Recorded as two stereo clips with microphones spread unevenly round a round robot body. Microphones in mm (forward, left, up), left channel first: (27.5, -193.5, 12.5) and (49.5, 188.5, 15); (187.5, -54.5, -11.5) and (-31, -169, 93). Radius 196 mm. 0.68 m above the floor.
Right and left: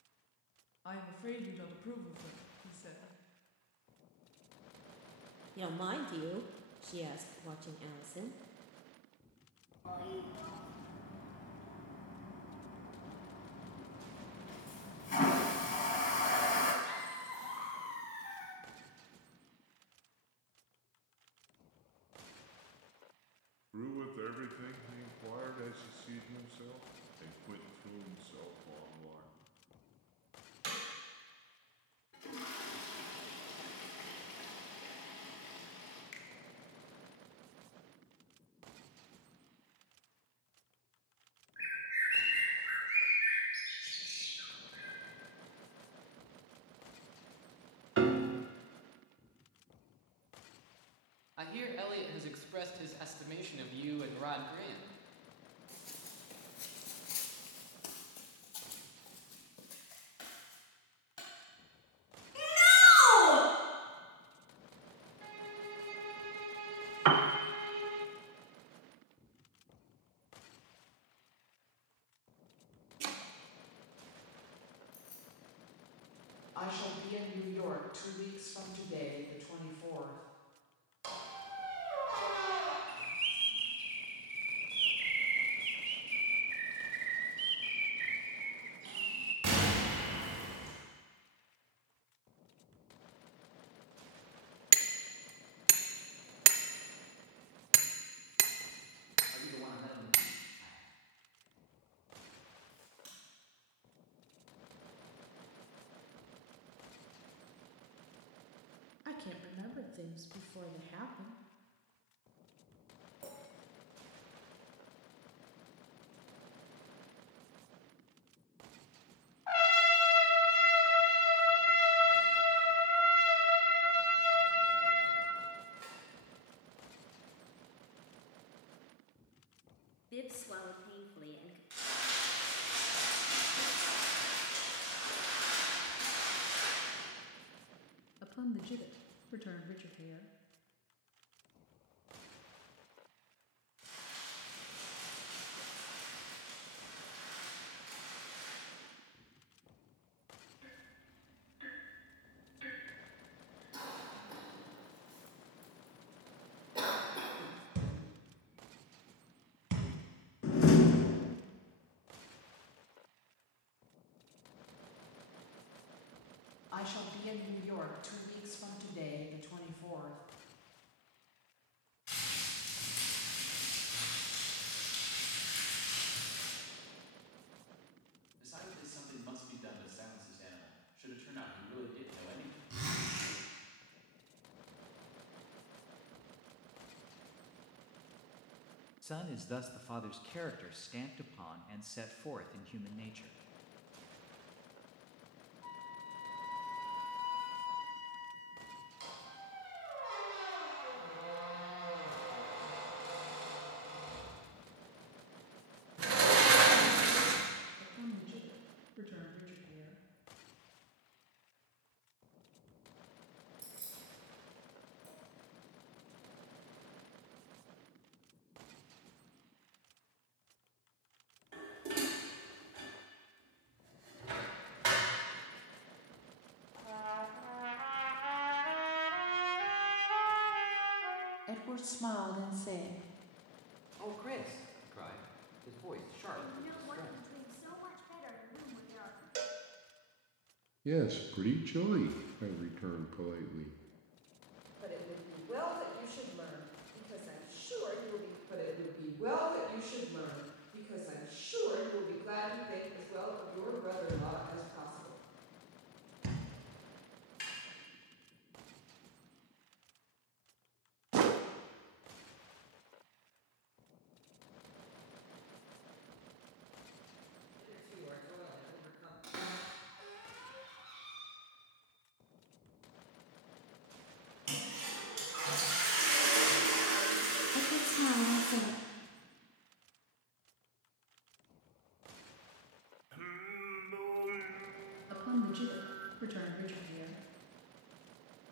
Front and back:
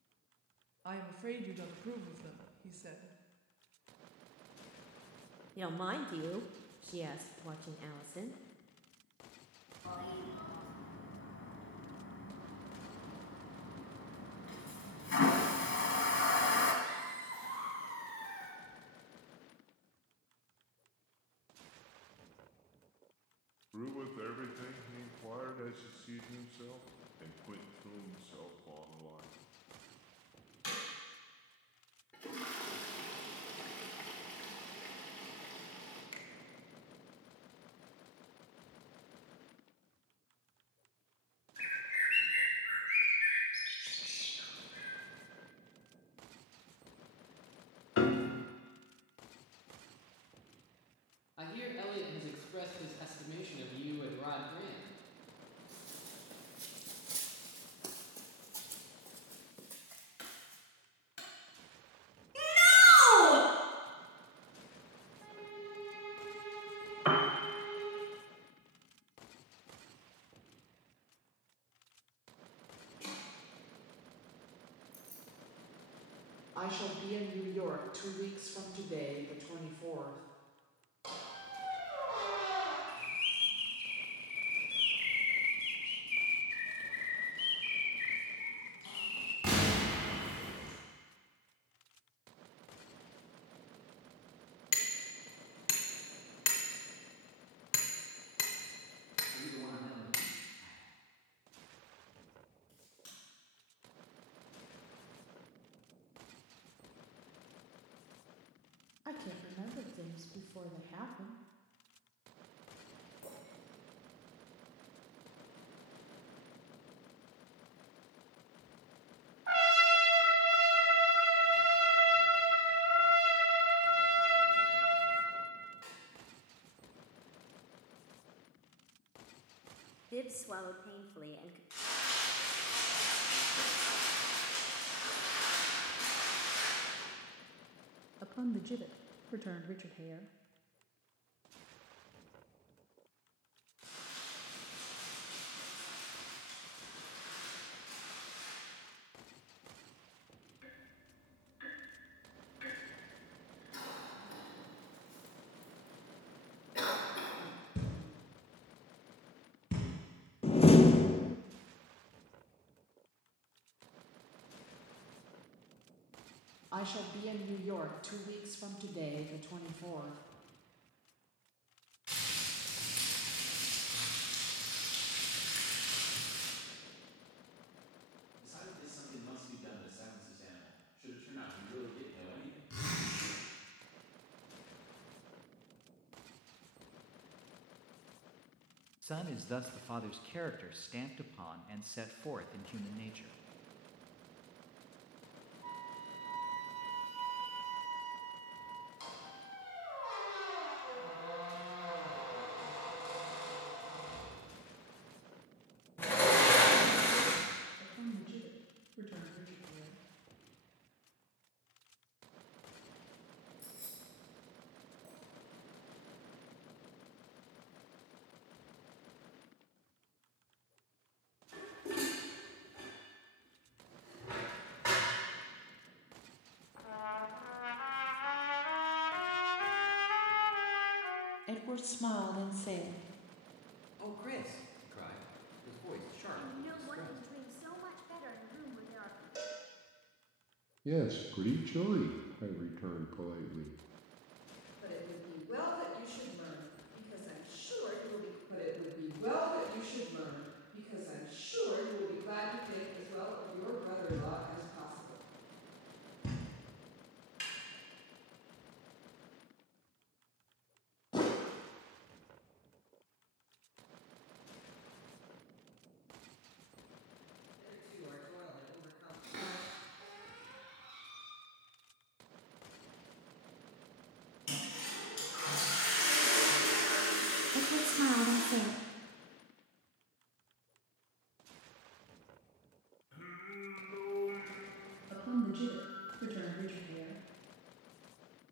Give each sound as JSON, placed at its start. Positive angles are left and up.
{"t": 0.8, "sound": "a woman speaking", "azimuth_deg": -90, "distance_m": 0.9}
{"t": 5.6, "sound": "a woman speaking", "azimuth_deg": 45, "distance_m": 0.5}
{"t": 9.8, "sound": "a toilet flushing", "azimuth_deg": -25, "distance_m": 1.1}
{"t": 16.8, "sound": "laughter", "azimuth_deg": -20, "distance_m": 4.5}
{"t": 23.7, "sound": "a man speaking", "azimuth_deg": 75, "distance_m": 0.6}
{"t": 30.6, "sound": "hammering", "azimuth_deg": 70, "distance_m": 3.0}
{"t": 32.1, "sound": "a toilet flushing", "azimuth_deg": -50, "distance_m": 1.7}
{"t": 36.1, "sound": "a finger snap", "azimuth_deg": -30, "distance_m": 0.9}
{"t": 41.6, "sound": "a bird", "azimuth_deg": 5, "distance_m": 1.4}
{"t": 48.0, "sound": "a piano", "azimuth_deg": 30, "distance_m": 0.7}
{"t": 51.4, "sound": "a man speaking", "azimuth_deg": 80, "distance_m": 1.1}
{"t": 55.7, "sound": "running footsteps", "azimuth_deg": 165, "distance_m": 0.8}
{"t": 60.2, "sound": "a clunk", "azimuth_deg": -15, "distance_m": 3.0}
{"t": 62.4, "sound": "a shout", "azimuth_deg": -80, "distance_m": 3.0}
{"t": 65.2, "sound": "a violin", "azimuth_deg": 120, "distance_m": 0.7}
{"t": 67.0, "sound": "a piano", "azimuth_deg": 135, "distance_m": 0.5}
{"t": 73.0, "sound": "chopping", "azimuth_deg": 105, "distance_m": 0.7}
{"t": 74.9, "sound": "keys jangling", "azimuth_deg": -70, "distance_m": 4.0}
{"t": 76.5, "sound": "a woman speaking", "azimuth_deg": -75, "distance_m": 2.0}
{"t": 81.0, "sound": "a squeak", "azimuth_deg": 130, "distance_m": 1.9}
{"t": 82.9, "sound": "a bird", "azimuth_deg": 35, "distance_m": 0.7}
{"t": 89.4, "sound": "an explosion", "azimuth_deg": 135, "distance_m": 2.5}
{"t": 94.7, "sound": "hammering", "azimuth_deg": 70, "distance_m": 0.6}
{"t": 99.3, "sound": "a man speaking", "azimuth_deg": 105, "distance_m": 1.7}
{"t": 102.7, "sound": "a crack", "azimuth_deg": 50, "distance_m": 4.5}
{"t": 109.0, "sound": "a woman speaking", "azimuth_deg": 100, "distance_m": 0.9}
{"t": 113.2, "sound": "a clink", "azimuth_deg": 55, "distance_m": 3.0}
{"t": 119.5, "sound": "a trumpet", "azimuth_deg": -100, "distance_m": 1.8}
{"t": 125.8, "sound": "a snare drum", "azimuth_deg": 70, "distance_m": 2.5}
{"t": 130.1, "sound": "a woman speaking", "azimuth_deg": -35, "distance_m": 1.0}
{"t": 131.7, "sound": "crumpling", "azimuth_deg": 25, "distance_m": 4.0}
{"t": 138.2, "sound": "a woman speaking", "azimuth_deg": -50, "distance_m": 0.6}
{"t": 143.8, "sound": "crumpling", "azimuth_deg": 50, "distance_m": 4.5}
{"t": 150.6, "sound": "ticking", "azimuth_deg": 10, "distance_m": 2.0}
{"t": 153.7, "sound": "a cough", "azimuth_deg": 10, "distance_m": 2.5}
{"t": 157.8, "sound": "a thud", "azimuth_deg": 110, "distance_m": 1.6}
{"t": 160.4, "sound": "a door slam", "azimuth_deg": -35, "distance_m": 0.5}
{"t": 166.7, "sound": "a woman speaking", "azimuth_deg": -70, "distance_m": 1.1}
{"t": 172.1, "sound": "crumpling", "azimuth_deg": -60, "distance_m": 3.5}
{"t": 178.4, "sound": "a man speaking", "azimuth_deg": 105, "distance_m": 2.5}
{"t": 182.7, "sound": "a zipper", "azimuth_deg": 50, "distance_m": 3.0}
{"t": 189.0, "sound": "a man speaking", "azimuth_deg": -5, "distance_m": 0.5}
{"t": 195.6, "sound": "a flute", "azimuth_deg": -70, "distance_m": 0.7}
{"t": 199.0, "sound": "a squeak", "azimuth_deg": 25, "distance_m": 2.5}
{"t": 206.0, "sound": "a sliding door", "azimuth_deg": 65, "distance_m": 0.9}
{"t": 207.8, "sound": "a woman speaking", "azimuth_deg": 130, "distance_m": 1.1}
{"t": 213.6, "sound": "keys jangling", "azimuth_deg": 85, "distance_m": 3.0}
{"t": 215.0, "sound": "a clink", "azimuth_deg": 150, "distance_m": 2.0}
{"t": 221.5, "sound": "dishes clattering", "azimuth_deg": 125, "distance_m": 2.5}
{"t": 226.8, "sound": "a trumpet", "azimuth_deg": 20, "distance_m": 0.6}
{"t": 231.5, "sound": "a woman speaking", "azimuth_deg": -15, "distance_m": 1.2}
{"t": 234.0, "sound": "a man speaking", "azimuth_deg": -5, "distance_m": 1.7}
{"t": 236.4, "sound": "a woman speaking", "azimuth_deg": -115, "distance_m": 1.2}
{"t": 239.3, "sound": "a cowbell", "azimuth_deg": 115, "distance_m": 0.6}
{"t": 240.8, "sound": "a man speaking", "azimuth_deg": 100, "distance_m": 0.5}
{"t": 244.8, "sound": "a woman speaking", "azimuth_deg": 5, "distance_m": 2.5}
{"t": 248.5, "sound": "a woman speaking", "azimuth_deg": 145, "distance_m": 2.0}
{"t": 254.1, "sound": "a thud", "azimuth_deg": 120, "distance_m": 1.7}
{"t": 257.4, "sound": "a snare drum", "azimuth_deg": -25, "distance_m": 2.5}
{"t": 261.1, "sound": "a whoosh", "azimuth_deg": 75, "distance_m": 0.6}
{"t": 267.6, "sound": "a man speaking", "azimuth_deg": 20, "distance_m": 2.5}
{"t": 269.2, "sound": "a cupboard door", "azimuth_deg": 145, "distance_m": 1.6}
{"t": 274.5, "sound": "a toilet flushing", "azimuth_deg": 50, "distance_m": 2.0}
{"t": 277.5, "sound": "a woman speaking", "azimuth_deg": -115, "distance_m": 1.0}
{"t": 283.1, "sound": "singing", "azimuth_deg": 80, "distance_m": 0.8}
{"t": 285.1, "sound": "a woman speaking", "azimuth_deg": 130, "distance_m": 1.2}